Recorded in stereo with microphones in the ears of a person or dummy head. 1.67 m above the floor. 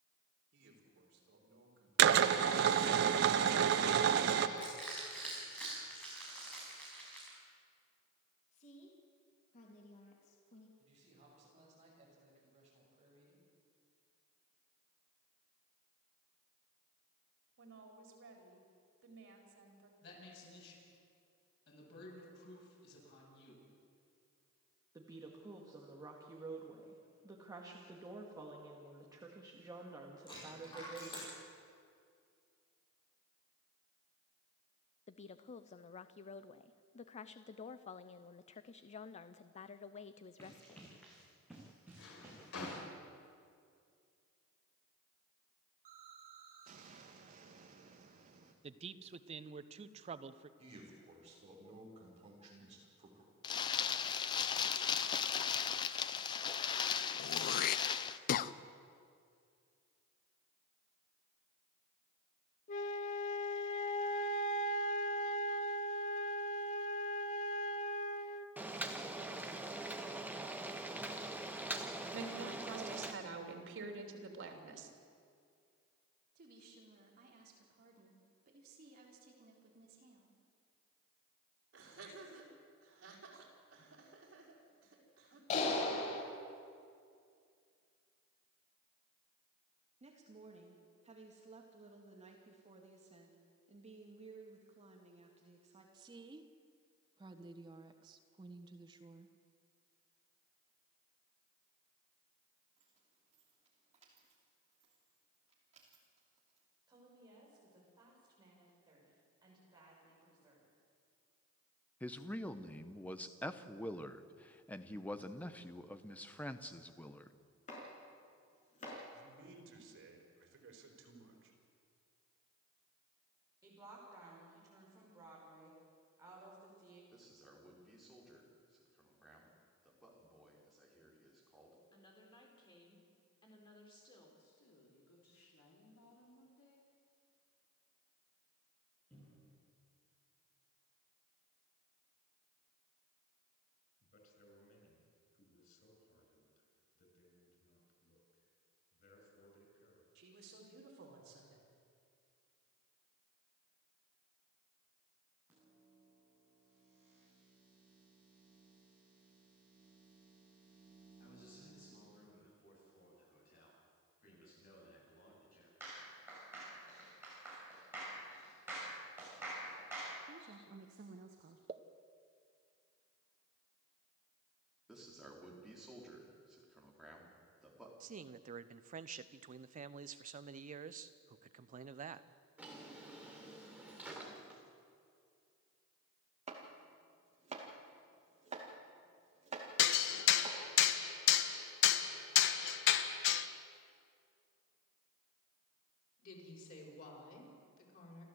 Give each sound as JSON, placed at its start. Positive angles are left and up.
{"t": 0.5, "sound": "a man speaking", "side_deg": -65, "distance_m": 4.5}
{"t": 2.0, "sound": "a drill", "side_deg": -65, "distance_m": 0.9}
{"t": 4.6, "sound": "crushing", "side_deg": 10, "distance_m": 5.5}
{"t": 8.5, "sound": "a woman speaking", "side_deg": 45, "distance_m": 3.0}
{"t": 10.8, "sound": "a man speaking", "side_deg": -35, "distance_m": 7.0}
{"t": 17.6, "sound": "a woman speaking", "side_deg": -85, "distance_m": 4.5}
{"t": 20.0, "sound": "a man speaking", "side_deg": 65, "distance_m": 8.0}
{"t": 24.9, "sound": "a woman speaking", "side_deg": -15, "distance_m": 1.9}
{"t": 30.3, "sound": "a dropped coin", "side_deg": 30, "distance_m": 7.5}
{"t": 35.1, "sound": "a woman speaking", "side_deg": 35, "distance_m": 0.6}
{"t": 40.4, "sound": "running footsteps", "side_deg": 15, "distance_m": 5.5}
{"t": 42.0, "sound": "a drawer", "side_deg": 75, "distance_m": 4.0}
{"t": 45.9, "sound": "an explosion", "side_deg": -45, "distance_m": 1.8}
{"t": 48.6, "sound": "a man speaking", "side_deg": -40, "distance_m": 0.9}
{"t": 50.6, "sound": "a man speaking", "side_deg": -35, "distance_m": 5.5}
{"t": 53.4, "sound": "crumpling", "side_deg": 25, "distance_m": 0.8}
{"t": 57.2, "sound": "throat clearing", "side_deg": 50, "distance_m": 0.7}
{"t": 62.7, "sound": "a flute", "side_deg": 45, "distance_m": 1.1}
{"t": 68.6, "sound": "boiling", "side_deg": -10, "distance_m": 1.3}
{"t": 72.1, "sound": "a woman speaking", "side_deg": -80, "distance_m": 3.0}
{"t": 76.3, "sound": "a woman speaking", "side_deg": -45, "distance_m": 4.0}
{"t": 81.7, "sound": "laughter", "side_deg": -75, "distance_m": 5.5}
{"t": 85.5, "sound": "a clap", "side_deg": 45, "distance_m": 6.0}
{"t": 90.0, "sound": "a woman speaking", "side_deg": -30, "distance_m": 2.5}
{"t": 95.9, "sound": "a woman speaking", "side_deg": -25, "distance_m": 1.3}
{"t": 102.8, "sound": "keys jangling", "side_deg": -30, "distance_m": 3.0}
{"t": 106.9, "sound": "a woman speaking", "side_deg": -20, "distance_m": 7.5}
{"t": 112.0, "sound": "a man speaking", "side_deg": 10, "distance_m": 0.9}
{"t": 117.7, "sound": "chopping", "side_deg": 45, "distance_m": 5.0}
{"t": 119.1, "sound": "a man speaking", "side_deg": -80, "distance_m": 4.0}
{"t": 123.6, "sound": "a woman speaking", "side_deg": -15, "distance_m": 6.0}
{"t": 127.1, "sound": "a man speaking", "side_deg": 5, "distance_m": 5.0}
{"t": 131.9, "sound": "a woman speaking", "side_deg": 30, "distance_m": 4.0}
{"t": 134.4, "sound": "a woman speaking", "side_deg": 70, "distance_m": 3.0}
{"t": 139.1, "sound": "a cupboard door", "side_deg": 5, "distance_m": 9.0}
{"t": 144.0, "sound": "a man speaking", "side_deg": 50, "distance_m": 8.0}
{"t": 150.2, "sound": "a man speaking", "side_deg": -60, "distance_m": 5.0}
{"t": 155.5, "sound": "a microwave", "side_deg": -5, "distance_m": 9.0}
{"t": 161.2, "sound": "a man speaking", "side_deg": 50, "distance_m": 9.5}
{"t": 165.8, "sound": "a clap", "side_deg": -10, "distance_m": 7.0}
{"t": 170.2, "sound": "a woman speaking", "side_deg": -50, "distance_m": 1.4}
{"t": 171.7, "sound": "a pop", "side_deg": -35, "distance_m": 0.8}
{"t": 174.9, "sound": "a man speaking", "side_deg": 0, "distance_m": 4.0}
{"t": 178.0, "sound": "a man speaking", "side_deg": -40, "distance_m": 0.7}
{"t": 182.6, "sound": "a drawer", "side_deg": -5, "distance_m": 3.0}
{"t": 186.5, "sound": "chopping", "side_deg": -30, "distance_m": 2.5}
{"t": 189.8, "sound": "hammering", "side_deg": 70, "distance_m": 1.2}
{"t": 196.2, "sound": "a woman speaking", "side_deg": 50, "distance_m": 6.0}